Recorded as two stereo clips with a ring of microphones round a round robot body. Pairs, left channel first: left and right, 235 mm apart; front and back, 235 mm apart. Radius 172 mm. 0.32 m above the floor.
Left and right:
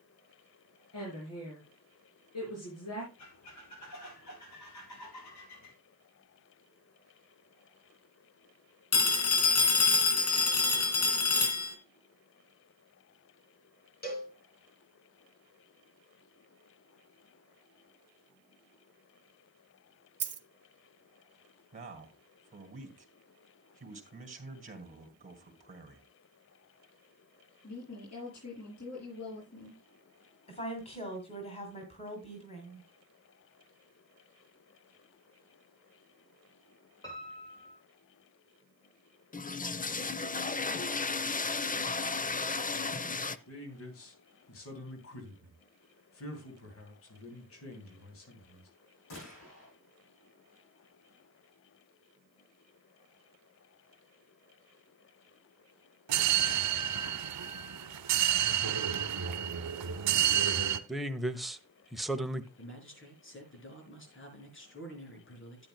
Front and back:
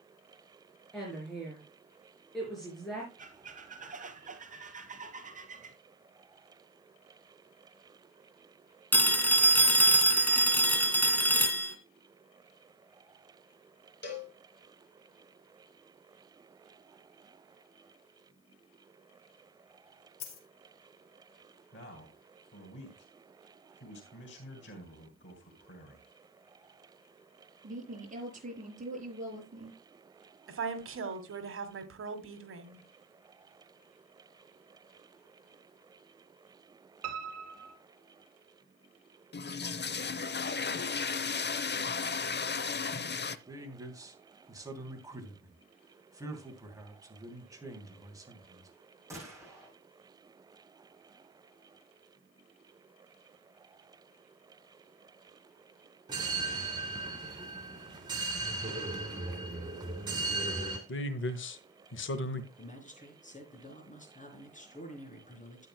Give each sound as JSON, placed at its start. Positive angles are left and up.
{"t": 0.9, "sound": "a woman speaking", "azimuth_deg": 90, "distance_m": 5.5}
{"t": 3.2, "sound": "a squeak", "azimuth_deg": 120, "distance_m": 1.4}
{"t": 8.9, "sound": "a phone ringing", "azimuth_deg": 85, "distance_m": 2.5}
{"t": 14.0, "sound": "a cowbell", "azimuth_deg": 40, "distance_m": 3.5}
{"t": 20.2, "sound": "a dropped coin", "azimuth_deg": -45, "distance_m": 1.8}
{"t": 21.7, "sound": "a man speaking", "azimuth_deg": -35, "distance_m": 2.5}
{"t": 27.6, "sound": "a woman speaking", "azimuth_deg": 120, "distance_m": 6.5}
{"t": 30.5, "sound": "a woman speaking", "azimuth_deg": 160, "distance_m": 2.0}
{"t": 37.0, "sound": "a piano", "azimuth_deg": 170, "distance_m": 1.4}
{"t": 39.3, "sound": "a toilet flushing", "azimuth_deg": 35, "distance_m": 0.7}
{"t": 43.5, "sound": "a man speaking", "azimuth_deg": 105, "distance_m": 3.0}
{"t": 49.1, "sound": "a gunshot", "azimuth_deg": 100, "distance_m": 8.5}
{"t": 56.1, "sound": "a bell", "azimuth_deg": -105, "distance_m": 0.7}
{"t": 60.9, "sound": "a man speaking", "azimuth_deg": 0, "distance_m": 1.3}
{"t": 62.6, "sound": "a man speaking", "azimuth_deg": 55, "distance_m": 4.5}